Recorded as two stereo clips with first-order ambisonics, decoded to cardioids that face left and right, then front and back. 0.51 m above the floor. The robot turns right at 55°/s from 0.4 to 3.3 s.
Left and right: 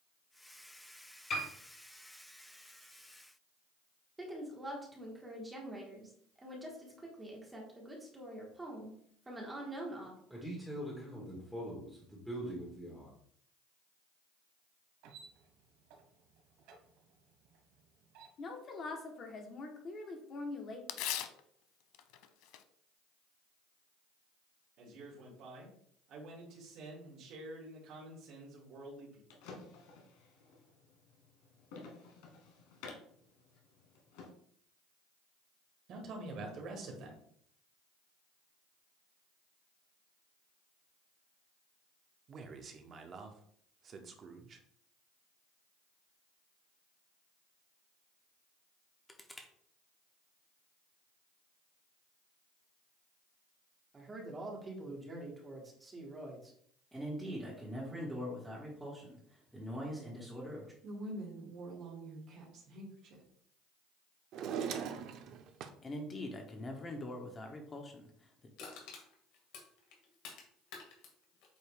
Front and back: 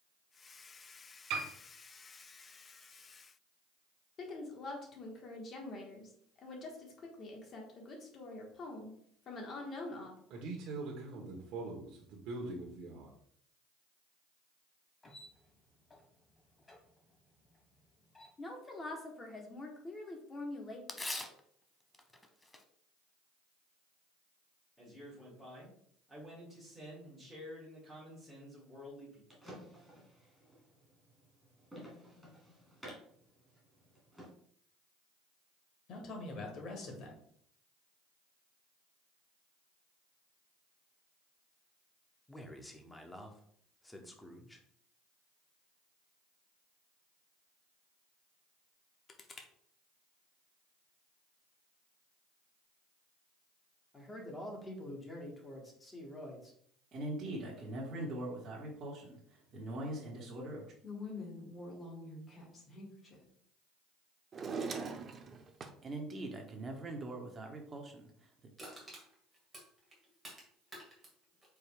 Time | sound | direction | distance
1.3 | a piano | 150° left | 3 m
4.2 | a woman speaking | 15° right | 1.4 m
10.3 | a man speaking | straight behind | 1.2 m
15.0 | a squeak | 75° right | 1.3 m
18.4 | a woman speaking | 60° left | 1.1 m
20.9 | tearing paper | 80° left | 0.6 m
24.8 | a man speaking | 85° right | 1.9 m
29.3 | a drawer | 90° left | 1.8 m
35.9 | a man speaking | 45° right | 1.8 m
42.3 | a man speaking | 75° right | 0.8 m
49.1 | crushing | 15° left | 0.7 m
53.9 | a man speaking | 50° right | 1.3 m
56.9 | a man speaking | 170° right | 1.4 m
60.8 | a woman speaking | 70° right | 1.7 m
64.3 | a drawer | 120° right | 0.6 m
65.8 | a man speaking | 140° left | 0.9 m
68.6 | crushing | 100° left | 2 m